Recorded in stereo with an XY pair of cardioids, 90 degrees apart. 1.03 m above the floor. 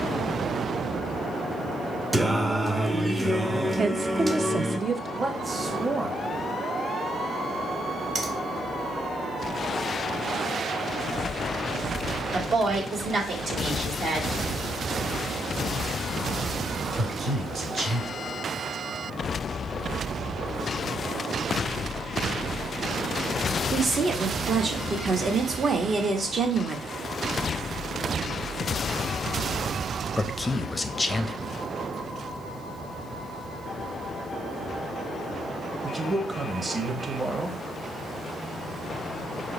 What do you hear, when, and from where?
2.1 s singing: 10° right, 0.7 m
3.8 s a woman speaking: 40° right, 0.7 m
5.2 s a man speaking: 20° right, 1.4 m
8.2 s a finger snap: 50° right, 3 m
12.3 s a woman speaking: 55° right, 2 m
17.0 s a man speaking: 55° right, 3.5 m
23.7 s a woman speaking: 45° right, 1.4 m
30.2 s a man speaking: 20° left, 0.6 m
35.8 s a man speaking: 20° right, 1.3 m